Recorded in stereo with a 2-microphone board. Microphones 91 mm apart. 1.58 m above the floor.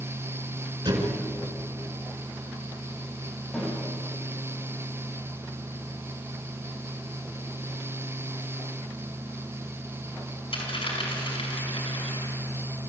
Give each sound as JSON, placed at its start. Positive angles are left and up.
{"t": 0.8, "sound": "a thud", "side_deg": -55, "distance_m": 5.0}
{"t": 3.5, "sound": "a snare drum", "side_deg": 5, "distance_m": 8.5}
{"t": 10.5, "sound": "a dropped coin", "side_deg": 75, "distance_m": 5.0}